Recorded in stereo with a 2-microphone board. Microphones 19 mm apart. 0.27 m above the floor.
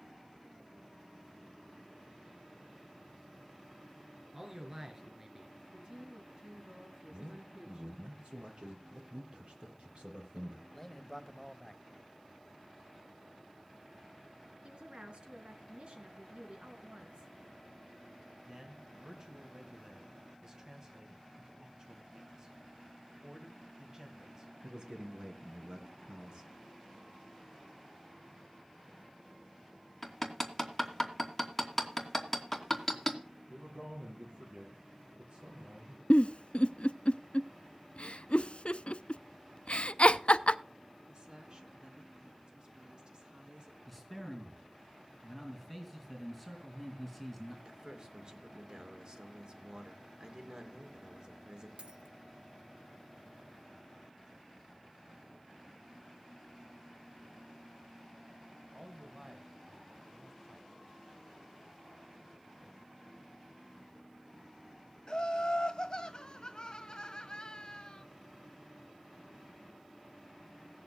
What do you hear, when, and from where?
4.3 s a man speaking: 30° right (ahead or behind), 3.5 m
5.7 s a woman speaking: 65° right (ahead or behind), 3 m
7.1 s a man speaking: 60° right (ahead or behind), 7 m
10.7 s a man speaking: 15° left (ahead or behind), 1.1 m
14.6 s a woman speaking: 70° right (ahead or behind), 3 m
18.5 s a man speaking: 25° right (ahead or behind), 2 m
24.6 s a man speaking: 40° right (ahead or behind), 4 m
30.0 s hammering: 10° left (ahead or behind), 2.5 m
33.5 s a man speaking: 65° right (ahead or behind), 5 m
36.1 s a giggle: 80° left, 0.5 m
41.1 s a woman speaking: 55° right (ahead or behind), 4 m
43.9 s a man speaking: 5° left (ahead or behind), 3 m
47.6 s a man speaking: 55° right (ahead or behind), 4 m
51.8 s a dropped coin: 75° right (ahead or behind), 2.5 m
58.7 s a man speaking: 20° right (ahead or behind), 1.6 m
65.1 s laughter: 45° left (ahead or behind), 1.8 m